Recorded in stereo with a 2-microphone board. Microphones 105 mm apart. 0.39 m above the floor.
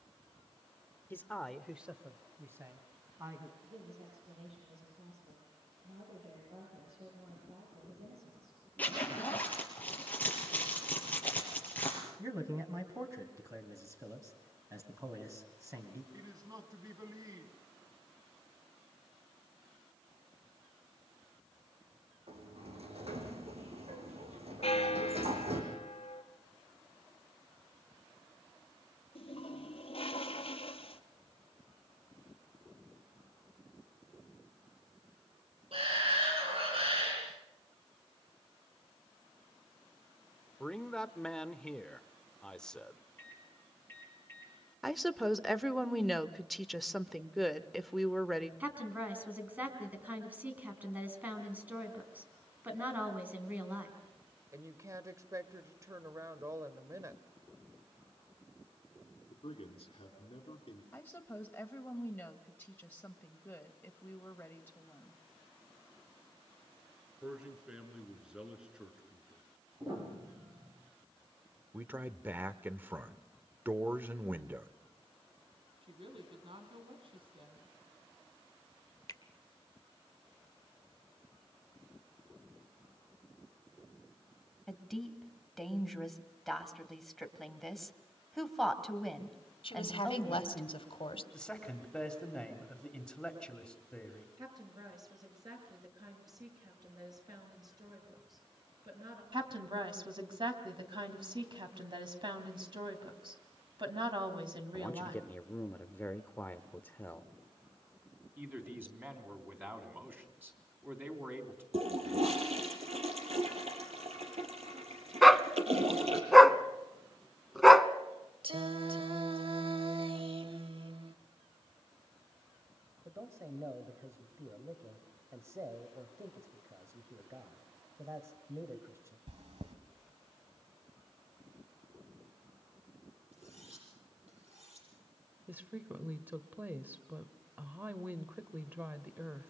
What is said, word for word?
'Tis I who suffer,' we say. I who... Then his explanation wasn't possible. Neither Harry Barker was heard more emphatically his innocence. You're looking at my portrait, declared Missus Phillips, as the poetess sang deeply. It is not to be believed. Bring that man here, I said. I suppose everyone we know could teach us something good if we were ready. Captain Bryce was exactly the kind of sea captain that is found in storybooks, but not always in real life. And you can't expect her to turn around all in a minute. Brigands have never been... I suppose everyone we know could teach us something good if we were ready to learn. Pershing family were zealous church people. We tried back and front, doors and window. She really did not know what she said. A deep, dangerous, dastardly stripling this, who fought to win. She was having lessons, of course. The second bears the name of the intellectualist theory. Captain Bryce was exactly the kind of sea captain that is found in storybooks. But not Captain Bryce was exactly the kind of sea captain that is found in storybooks, but not always in real life. I want you to get me a room at a very quiet hotel. Either these men were without emotions, or they were able to... Time. But don't say no because you fear a licking, and say or think it's because you fear God. For that's neither Christian. This frequently took place, but a high wind quickly dried the earth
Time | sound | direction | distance
1.1 | a man speaking | 25° left (ahead or behind) | 1.0 m
3.6 | a woman speaking | 80° right | 8 m
8.8 | a zipper | 15° left (ahead or behind) | 4.5 m
12.2 | a man speaking | 30° right (ahead or behind) | 2 m
16.1 | a man speaking | 35° right (ahead or behind) | 3.5 m
22.3 | a sliding door | 75° right (ahead or behind) | 4 m
24.6 | a bell | 75° left (ahead or behind) | 2 m
29.1 | a toilet flushing | 65° left (ahead or behind) | 1.4 m
35.7 | a shout | 65° right (ahead or behind) | 6 m
40.6 | a man speaking | 5° left (ahead or behind) | 0.8 m
43.2 | a microwave | 25° left (ahead or behind) | 6 m
44.8 | a woman speaking | centre (ahead or behind) | 0.8 m
48.6 | a woman speaking | 15° right (ahead or behind) | 4 m
54.5 | a woman speaking | 30° right (ahead or behind) | 1.3 m
59.3 | a man speaking | 50° left (ahead or behind) | 4 m
60.9 | a woman speaking | 15° left (ahead or behind) | 1.6 m
67.2 | a man speaking | 5° right (ahead or behind) | 4.5 m
69.8 | a piano | 25° right (ahead or behind) | 7.5 m
71.7 | a man speaking | 20° right (ahead or behind) | 0.8 m
75.8 | a woman speaking | 60° right (ahead or behind) | 4 m
79.1 | a finger snap | 35° left (ahead or behind) | 0.9 m
84.7 | a woman speaking | centre (ahead or behind) | 2.0 m
89.6 | a woman speaking | 60° left (ahead or behind) | 2 m
91.3 | a man speaking | 10° left (ahead or behind) | 2 m
94.4 | a woman speaking | 40° right (ahead or behind) | 6.5 m
99.3 | a woman speaking | 50° right (ahead or behind) | 3 m
104.7 | a man speaking | 20° left (ahead or behind) | 0.9 m
108.4 | a man speaking | 20° right (ahead or behind) | 3.5 m
111.7 | a toilet flushing | 80° right | 3.5 m
115.2 | a dog barking | centre (ahead or behind) | 0.9 m
118.4 | singing | 55° right (ahead or behind) | 0.7 m
123.0 | a man speaking | 25° right (ahead or behind) | 1.7 m
129.3 | chewing | 75° right (ahead or behind) | 1.3 m
133.3 | cutlery clinking | 85° right | 8.5 m
135.5 | a woman speaking | 20° right (ahead or behind) | 1.3 m